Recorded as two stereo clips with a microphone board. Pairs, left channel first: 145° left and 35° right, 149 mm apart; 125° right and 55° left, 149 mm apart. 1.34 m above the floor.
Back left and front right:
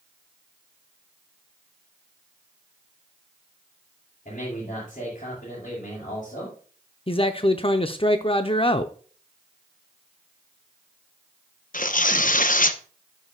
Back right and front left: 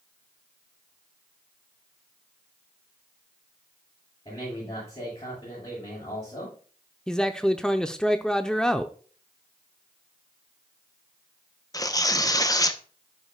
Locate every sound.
4.2 s a man speaking: 175° right, 7 m
7.1 s a man speaking: 155° left, 0.5 m
11.7 s tearing paper: 170° left, 0.7 m